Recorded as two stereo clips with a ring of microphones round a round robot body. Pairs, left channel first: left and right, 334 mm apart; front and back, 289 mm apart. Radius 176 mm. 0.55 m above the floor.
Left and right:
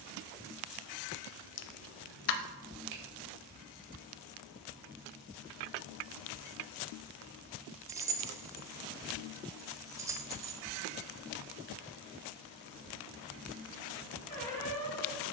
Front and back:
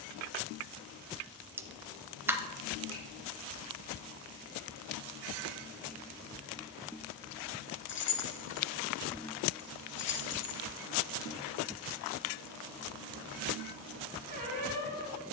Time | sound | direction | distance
1.6 | a pop | 95° left | 0.6 m
2.9 | a finger snap | 60° right | 2 m
7.9 | keys jangling | 15° right | 0.8 m
14.3 | a squeak | 160° left | 3 m